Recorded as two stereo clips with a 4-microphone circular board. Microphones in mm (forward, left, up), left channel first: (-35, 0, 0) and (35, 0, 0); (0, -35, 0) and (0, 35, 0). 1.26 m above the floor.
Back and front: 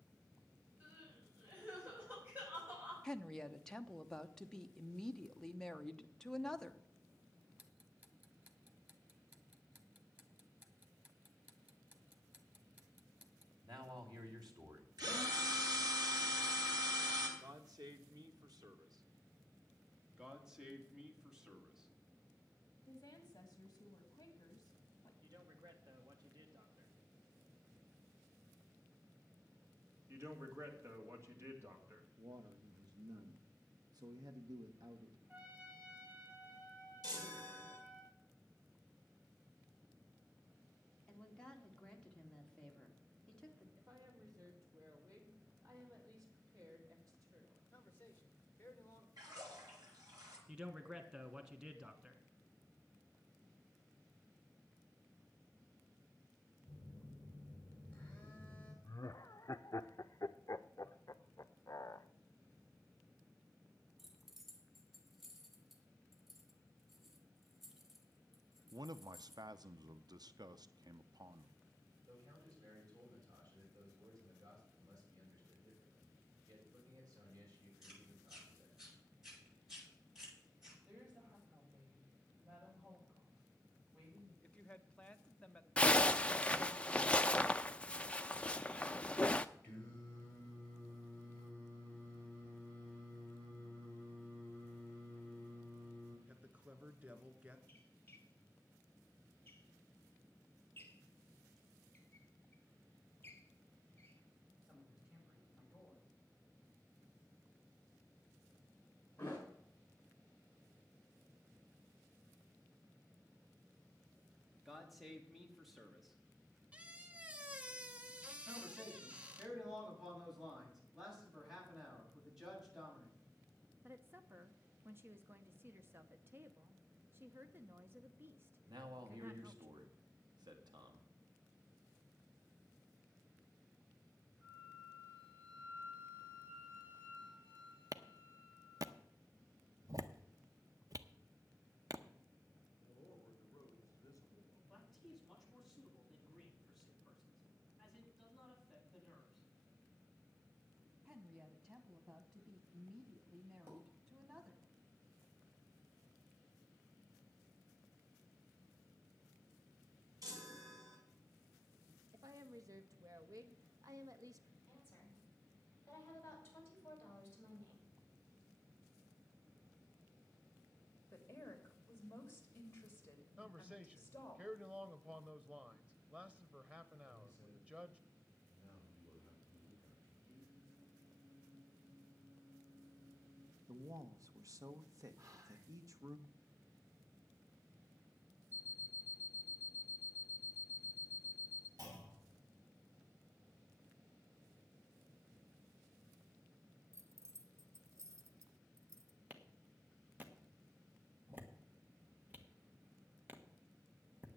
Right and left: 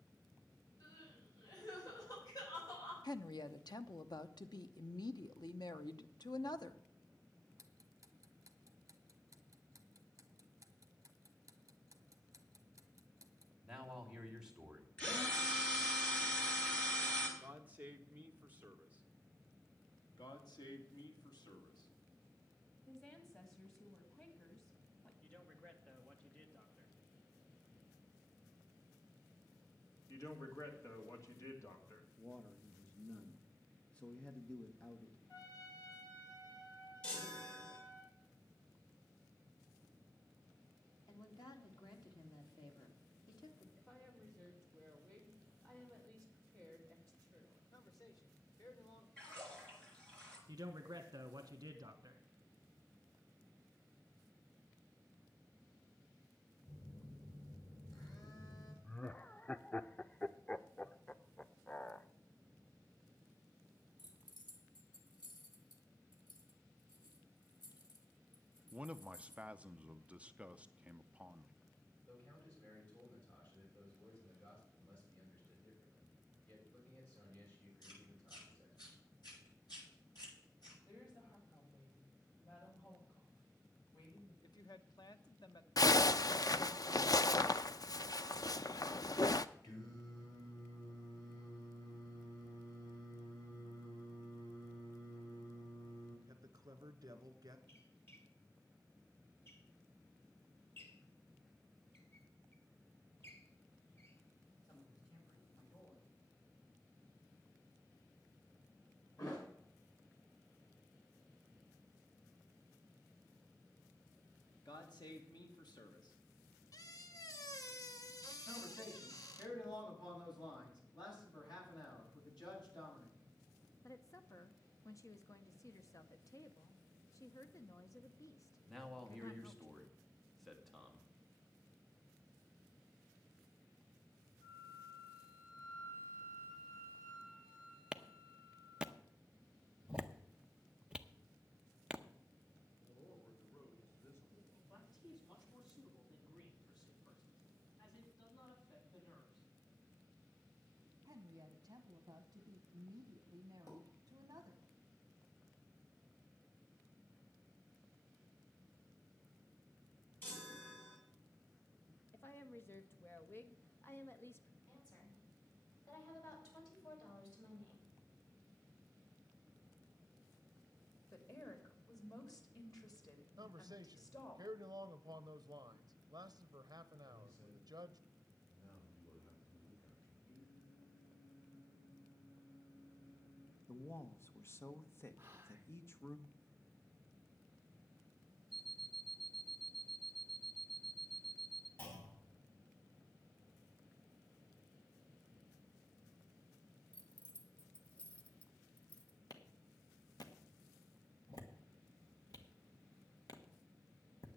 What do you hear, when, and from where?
0.8 s crying: 65° right, 6 m
3.0 s a woman speaking: 100° right, 0.8 m
7.6 s ticking: 60° left, 1.3 m
13.6 s a man speaking: 5° left, 3 m
15.0 s a drill: 20° right, 3.5 m
17.4 s a man speaking: 25° left, 1.5 m
20.2 s a man speaking: 80° right, 2 m
22.9 s a woman speaking: 145° right, 1.5 m
25.2 s a man speaking: 20° right, 2 m
30.1 s a man speaking: 50° right, 2.5 m
32.2 s a man speaking: 20° right, 0.9 m
35.3 s a trumpet: 65° right, 5 m
37.0 s a chime: 20° right, 4.5 m
41.1 s a woman speaking: 105° right, 2.5 m
43.8 s a woman speaking: 30° right, 4.5 m
47.7 s a man speaking: 120° right, 2 m
49.2 s a splash: 15° right, 3.5 m
50.5 s a man speaking: 65° left, 1.4 m
56.7 s a phone buzzing: 115° right, 3.5 m
58.8 s laughter: 160° right, 0.5 m
64.0 s keys jangling: 85° right, 1.8 m
68.7 s a man speaking: 15° left, 0.5 m
72.1 s a man speaking: 35° right, 6.5 m
77.8 s chewing: 80° right, 9.5 m
80.8 s a woman speaking: 70° right, 8.5 m
84.4 s a woman speaking: 105° right, 0.9 m
85.8 s a zipper: 110° right, 0.5 m
89.6 s singing: 110° right, 4 m
96.3 s a man speaking: 65° left, 1.5 m
97.7 s a squeak: 130° right, 1.8 m
104.6 s a man speaking: 75° right, 7 m
109.2 s a thud: 120° right, 6 m
114.7 s a man speaking: 90° right, 1.7 m
116.7 s a squeak: 70° right, 1.0 m
118.5 s a man speaking: 85° right, 8 m
123.8 s a woman speaking: 55° right, 0.9 m
128.7 s a man speaking: 5° right, 1.6 m
134.4 s a flute: 100° right, 5.5 m
137.9 s a clap: 10° left, 0.6 m
142.8 s a man speaking: 140° right, 3.5 m
144.7 s a man speaking: 85° right, 9.5 m
151.1 s a woman speaking: 65° left, 1.1 m
153.7 s a pop: 55° right, 5 m
160.2 s a chime: 30° right, 4 m
162.1 s a woman speaking: 35° right, 1.1 m
164.7 s a woman speaking: 125° right, 6 m
171.1 s a woman speaking: 125° right, 3 m
173.4 s a man speaking: 70° left, 0.7 m
177.1 s a man speaking: 120° right, 6.5 m
180.3 s singing: 85° right, 8 m
183.7 s a man speaking: 35° right, 0.9 m
185.2 s whispering: 35° left, 1.2 m
188.5 s an alarm clock: 5° right, 0.7 m
191.8 s a clunk: 30° right, 7 m
196.9 s keys jangling: 25° right, 0.5 m
199.3 s a clap: 65° right, 1.4 m